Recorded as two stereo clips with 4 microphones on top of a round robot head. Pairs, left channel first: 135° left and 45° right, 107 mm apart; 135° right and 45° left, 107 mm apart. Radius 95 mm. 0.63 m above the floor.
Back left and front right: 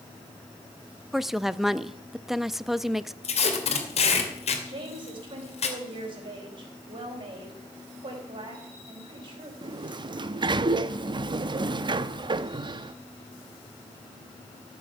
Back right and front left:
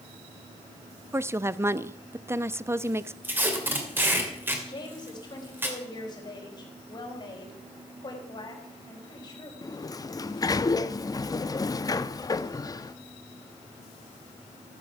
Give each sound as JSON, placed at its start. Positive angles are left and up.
{"t": 1.1, "sound": "a woman speaking", "azimuth_deg": 40, "distance_m": 0.5}
{"t": 3.2, "sound": "tape being pulled", "azimuth_deg": 115, "distance_m": 2.5}
{"t": 4.7, "sound": "a woman speaking", "azimuth_deg": -85, "distance_m": 4.5}
{"t": 9.6, "sound": "a sliding door", "azimuth_deg": -85, "distance_m": 0.6}